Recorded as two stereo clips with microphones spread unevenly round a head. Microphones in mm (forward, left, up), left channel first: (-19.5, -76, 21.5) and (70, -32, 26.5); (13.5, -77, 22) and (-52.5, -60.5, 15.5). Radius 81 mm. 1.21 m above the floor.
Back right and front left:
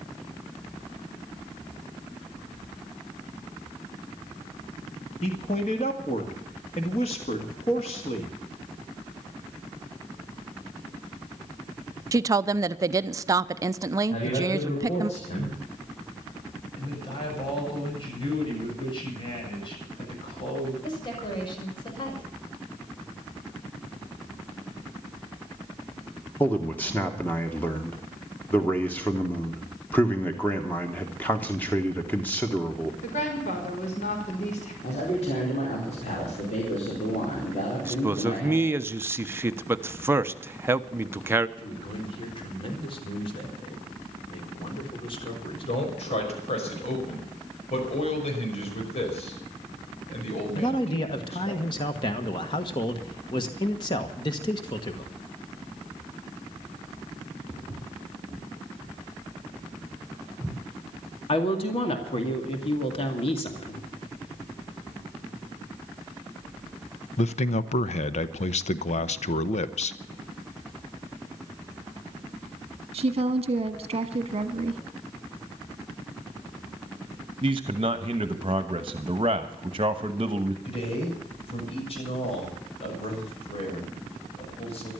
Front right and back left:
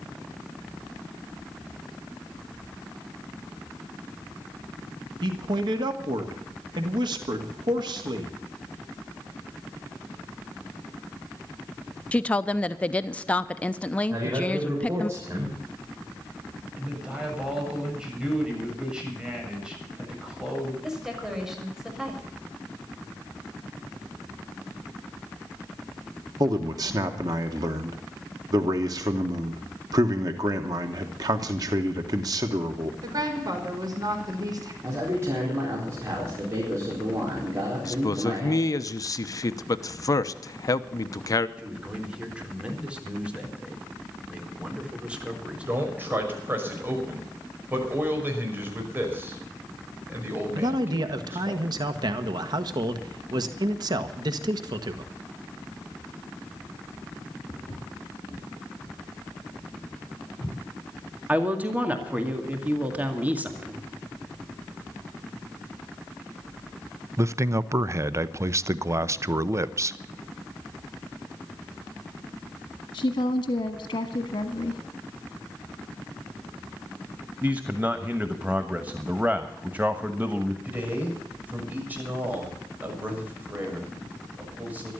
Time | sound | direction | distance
5.2 | a man speaking | 160° left | 1.9 m
12.1 | a woman speaking | 50° left | 0.5 m
14.1 | a man speaking | 145° right | 5.5 m
16.8 | a man speaking | 115° right | 8 m
20.8 | a woman speaking | 110° right | 6.5 m
26.4 | a man speaking | 130° left | 1.3 m
33.0 | a woman speaking | 170° right | 5.5 m
34.8 | a man speaking | 150° right | 4.5 m
37.9 | a man speaking | 40° right | 0.9 m
41.6 | a man speaking | 120° right | 4 m
45.7 | a man speaking | 135° right | 5 m
50.5 | a man speaking | 155° left | 1.3 m
57.5 | footsteps | 65° right | 4 m
61.3 | a woman speaking | 125° right | 2 m
67.2 | a man speaking | 150° right | 0.8 m
72.9 | a woman speaking | 5° right | 1.3 m
77.4 | a man speaking | 85° left | 1.0 m
80.7 | a man speaking | 130° right | 7 m